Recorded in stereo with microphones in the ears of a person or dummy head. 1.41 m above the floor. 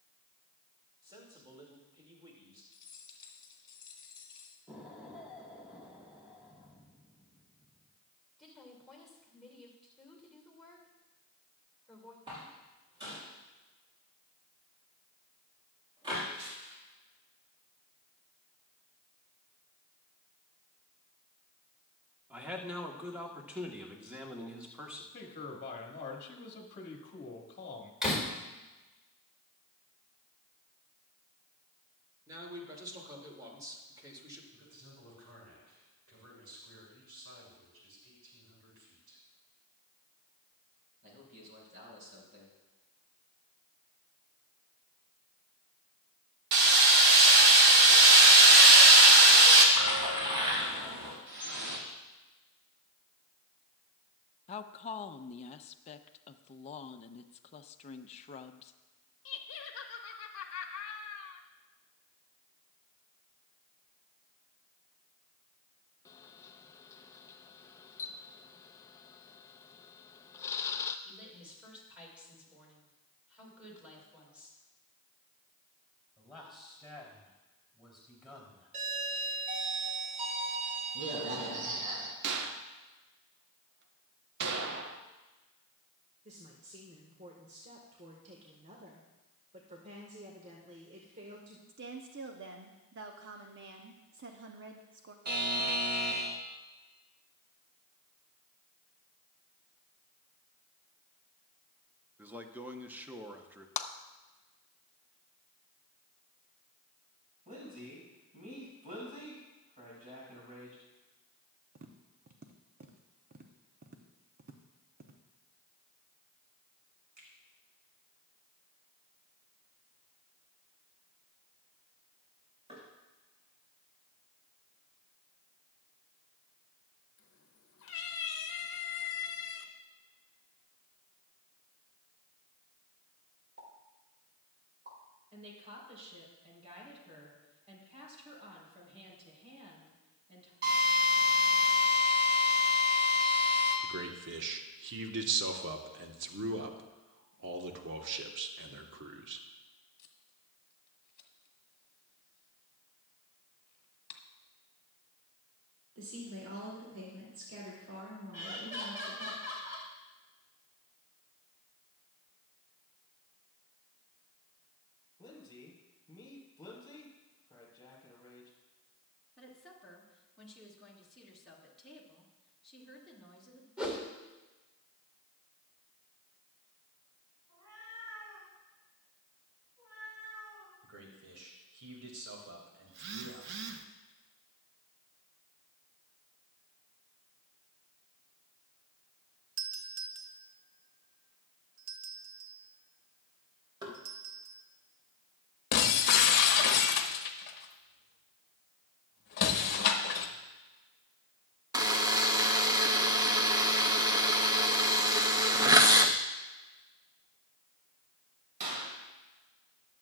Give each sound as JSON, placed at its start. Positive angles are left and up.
{"t": 1.0, "sound": "a man speaking", "side_deg": -20, "distance_m": 2.5}
{"t": 2.7, "sound": "keys jangling", "side_deg": 25, "distance_m": 2.5}
{"t": 4.7, "sound": "an explosion", "side_deg": -5, "distance_m": 1.4}
{"t": 8.4, "sound": "a woman speaking", "side_deg": 0, "distance_m": 2.5}
{"t": 12.3, "sound": "a door slam", "side_deg": -25, "distance_m": 4.5}
{"t": 16.3, "sound": "crumpling", "side_deg": -85, "distance_m": 5.0}
{"t": 22.3, "sound": "a man speaking", "side_deg": -5, "distance_m": 1.4}
{"t": 25.1, "sound": "a man speaking", "side_deg": 35, "distance_m": 1.5}
{"t": 28.0, "sound": "a door slam", "side_deg": -5, "distance_m": 4.0}
{"t": 32.3, "sound": "a man speaking", "side_deg": -20, "distance_m": 2.5}
{"t": 34.5, "sound": "a man speaking", "side_deg": -80, "distance_m": 6.0}
{"t": 41.0, "sound": "a man speaking", "side_deg": -45, "distance_m": 5.5}
{"t": 46.5, "sound": "hammering", "side_deg": -55, "distance_m": 1.4}
{"t": 49.8, "sound": "a splash", "side_deg": -20, "distance_m": 4.0}
{"t": 51.3, "sound": "dripping", "side_deg": -50, "distance_m": 1.3}
{"t": 54.5, "sound": "a woman speaking", "side_deg": 35, "distance_m": 0.7}
{"t": 59.2, "sound": "laughter", "side_deg": 65, "distance_m": 0.9}
{"t": 66.0, "sound": "a camera shutter", "side_deg": 15, "distance_m": 0.6}
{"t": 71.0, "sound": "a woman speaking", "side_deg": -10, "distance_m": 4.5}
{"t": 76.2, "sound": "a man speaking", "side_deg": 0, "distance_m": 3.5}
{"t": 78.7, "sound": "a doorbell", "side_deg": -40, "distance_m": 3.0}
{"t": 82.2, "sound": "a gunshot", "side_deg": -60, "distance_m": 1.0}
{"t": 86.2, "sound": "a woman speaking", "side_deg": -35, "distance_m": 1.5}
{"t": 91.7, "sound": "a woman speaking", "side_deg": -60, "distance_m": 0.8}
{"t": 95.2, "sound": "a buzzer", "side_deg": -50, "distance_m": 0.9}
{"t": 102.2, "sound": "a man speaking", "side_deg": -10, "distance_m": 0.9}
{"t": 103.8, "sound": "a clap", "side_deg": 35, "distance_m": 0.7}
{"t": 107.5, "sound": "a man speaking", "side_deg": -40, "distance_m": 6.0}
{"t": 111.8, "sound": "tapping", "side_deg": -40, "distance_m": 0.7}
{"t": 117.2, "sound": "a finger snap", "side_deg": -40, "distance_m": 2.0}
{"t": 122.7, "sound": "knocking", "side_deg": -25, "distance_m": 5.5}
{"t": 127.2, "sound": "a cat meowing", "side_deg": 55, "distance_m": 1.0}
{"t": 133.6, "sound": "a pop", "side_deg": -60, "distance_m": 3.5}
{"t": 135.3, "sound": "a woman speaking", "side_deg": -35, "distance_m": 4.0}
{"t": 140.6, "sound": "a drill", "side_deg": -60, "distance_m": 6.0}
{"t": 143.8, "sound": "a man speaking", "side_deg": -65, "distance_m": 1.3}
{"t": 150.0, "sound": "tape being pulled", "side_deg": 50, "distance_m": 1.3}
{"t": 155.9, "sound": "a woman speaking", "side_deg": -65, "distance_m": 2.5}
{"t": 158.3, "sound": "laughter", "side_deg": -10, "distance_m": 3.0}
{"t": 165.2, "sound": "a man speaking", "side_deg": 15, "distance_m": 4.0}
{"t": 169.4, "sound": "a woman speaking", "side_deg": 0, "distance_m": 1.8}
{"t": 173.8, "sound": "a whoosh", "side_deg": -5, "distance_m": 1.7}
{"t": 177.5, "sound": "a cat meowing", "side_deg": -15, "distance_m": 6.0}
{"t": 180.8, "sound": "a man speaking", "side_deg": -75, "distance_m": 2.5}
{"t": 182.9, "sound": "a phone buzzing", "side_deg": -60, "distance_m": 0.9}
{"t": 189.6, "sound": "a doorbell", "side_deg": -65, "distance_m": 0.6}
{"t": 193.8, "sound": "knocking", "side_deg": -25, "distance_m": 3.0}
{"t": 195.7, "sound": "breaking glass", "side_deg": 50, "distance_m": 1.1}
{"t": 201.7, "sound": "a buzzer", "side_deg": -15, "distance_m": 0.6}
{"t": 208.6, "sound": "a gunshot", "side_deg": -40, "distance_m": 1.9}